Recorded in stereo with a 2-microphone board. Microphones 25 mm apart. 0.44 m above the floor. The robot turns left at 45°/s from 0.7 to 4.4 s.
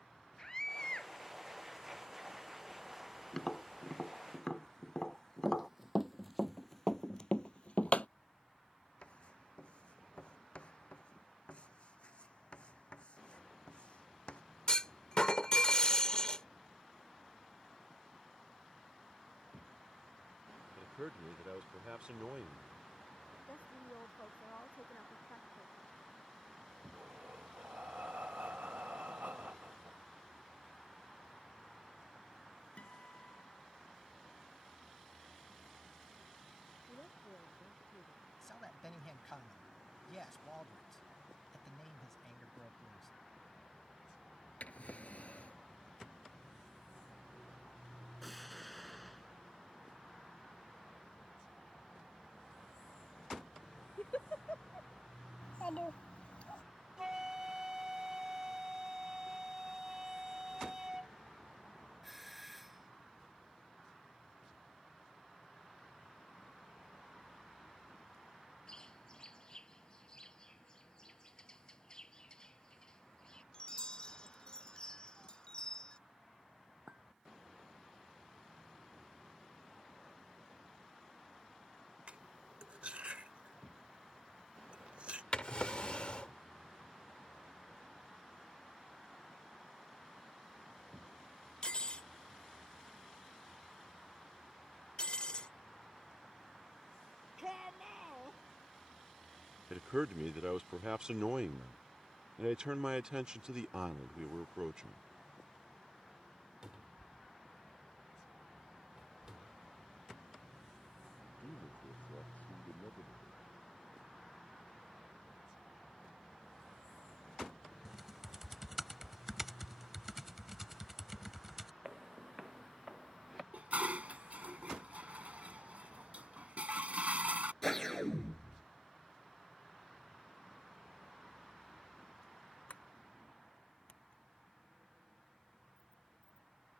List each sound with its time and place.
0.4 s a scream: 25° left (ahead or behind); by 1.1 s 45° left (ahead or behind)
3.3 s tapping: 20° left (ahead or behind); by 5.7 s 30° left (ahead or behind)
5.5 s running footsteps: 20° right (ahead or behind); by 8.1 s 60° left (ahead or behind)
9.0 s writing: 50° left (ahead or behind)
14.7 s a clunk: 35° left (ahead or behind)
20.8 s a man speaking: 45° right (ahead or behind)
23.5 s a woman speaking: 80° left
26.9 s breathing: 85° right
32.8 s a guitar: 55° left (ahead or behind)
36.9 s a woman speaking: 65° left (ahead or behind)
38.4 s a man speaking: 15° left (ahead or behind)
44.6 s a drawer: 65° left (ahead or behind)
48.2 s an explosion: centre (ahead or behind)
54.0 s a giggle: 60° left (ahead or behind)
55.4 s a child speaking: 50° left (ahead or behind)
57.0 s a flute: 25° right (ahead or behind)
62.0 s a doorbell: 5° right (ahead or behind)
68.7 s a bird: 30° left (ahead or behind)
73.5 s a chime: 35° left (ahead or behind)
76.9 s a clink: 75° right (ahead or behind)
82.1 s cutlery clinking: 50° right (ahead or behind)
85.3 s a drawer: 45° left (ahead or behind)
91.6 s cutlery clinking: 40° left (ahead or behind)
97.4 s a shout: 20° right (ahead or behind)
99.7 s a man speaking: 30° right (ahead or behind)
106.6 s a cupboard door: 30° right (ahead or behind)
111.2 s a man speaking: 75° left (ahead or behind)
117.8 s typing on a keyboard: 15° right (ahead or behind)
121.8 s footsteps: 20° right (ahead or behind); by 123.4 s 5° right (ahead or behind)
123.5 s dishes clattering: 65° right (ahead or behind)
127.6 s a whoosh: 15° left (ahead or behind)
132.7 s a sliding door: 50° left (ahead or behind)